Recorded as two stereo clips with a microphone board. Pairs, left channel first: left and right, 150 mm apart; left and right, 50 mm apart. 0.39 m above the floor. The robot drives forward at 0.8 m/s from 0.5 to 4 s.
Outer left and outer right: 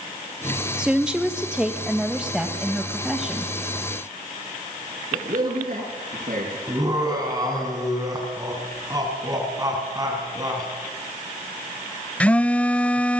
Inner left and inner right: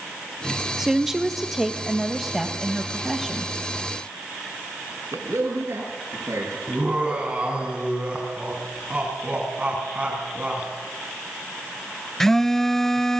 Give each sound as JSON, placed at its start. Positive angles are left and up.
{"t": 0.8, "sound": "a woman speaking", "side_deg": -5, "distance_m": 0.8}
{"t": 5.1, "sound": "a man speaking", "side_deg": -65, "distance_m": 6.0}
{"t": 6.7, "sound": "laughter", "side_deg": -25, "distance_m": 3.5}
{"t": 12.2, "sound": "a phone buzzing", "side_deg": 10, "distance_m": 0.6}